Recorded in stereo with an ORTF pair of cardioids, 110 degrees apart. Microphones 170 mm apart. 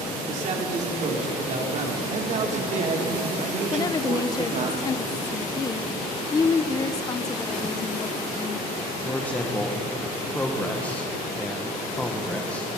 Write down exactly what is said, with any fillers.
The savages approached without arms and vowed to take it. Whatever the nature of those temples may be, you need your responsibilities in what you do. For example, progress and progress.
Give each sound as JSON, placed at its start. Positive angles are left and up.
{"t": 0.3, "sound": "a man speaking", "azimuth_deg": -50, "distance_m": 3.0}
{"t": 2.1, "sound": "a man speaking", "azimuth_deg": -50, "distance_m": 2.5}
{"t": 3.7, "sound": "a woman speaking", "azimuth_deg": 20, "distance_m": 0.7}
{"t": 9.1, "sound": "a man speaking", "azimuth_deg": 10, "distance_m": 1.4}